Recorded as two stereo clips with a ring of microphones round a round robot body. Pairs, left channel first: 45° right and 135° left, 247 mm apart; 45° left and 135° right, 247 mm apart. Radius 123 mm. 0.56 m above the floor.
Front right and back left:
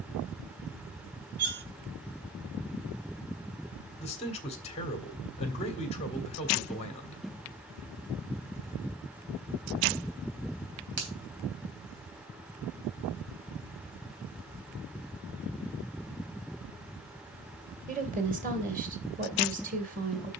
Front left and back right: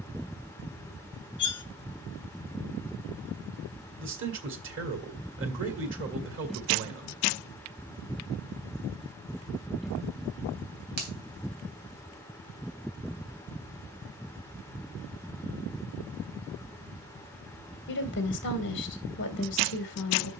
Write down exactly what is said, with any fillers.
The stench was terrible and greatly troubled the health of the land. You'd have been astonished what those two find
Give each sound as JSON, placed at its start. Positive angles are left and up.
{"t": 1.4, "sound": "cutlery clinking", "azimuth_deg": 90, "distance_m": 1.8}
{"t": 4.0, "sound": "a man speaking", "azimuth_deg": -105, "distance_m": 1.6}
{"t": 11.0, "sound": "a finger snap", "azimuth_deg": 180, "distance_m": 3.0}
{"t": 17.9, "sound": "a woman speaking", "azimuth_deg": 80, "distance_m": 2.0}